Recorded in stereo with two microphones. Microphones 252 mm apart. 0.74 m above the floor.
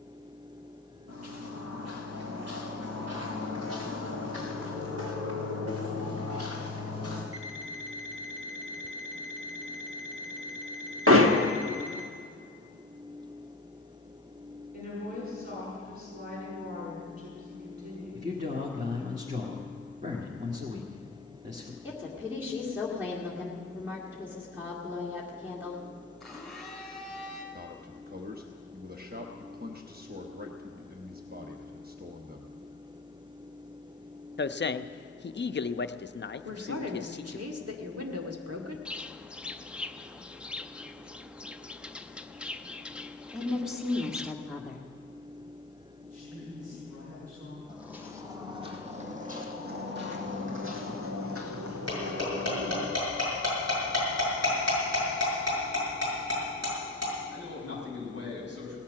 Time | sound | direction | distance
1.1 | footsteps | 75° right (ahead or behind) | 3 m
7.3 | an alarm clock | 55° right (ahead or behind) | 2.5 m
11.1 | hammering | 60° right (ahead or behind) | 1.3 m
14.7 | a woman speaking | 45° right (ahead or behind) | 6.5 m
18.1 | a man speaking | 30° right (ahead or behind) | 1.6 m
21.8 | a woman speaking | 10° right (ahead or behind) | 2.5 m
26.2 | a blender | centre (ahead or behind) | 3.5 m
27.5 | a man speaking | 40° right (ahead or behind) | 1.0 m
34.4 | a man speaking | 45° left (ahead or behind) | 0.5 m
36.5 | a woman speaking | 70° right (ahead or behind) | 1.7 m
38.9 | a bird | 5° right (ahead or behind) | 0.5 m
43.3 | a woman speaking | centre (ahead or behind) | 1.5 m
46.0 | a woman speaking | 85° right | 8 m
47.7 | footsteps | 5° right (ahead or behind) | 2 m
51.9 | cutlery clinking | 85° right | 7 m
57.3 | a man speaking | 80° right | 5.5 m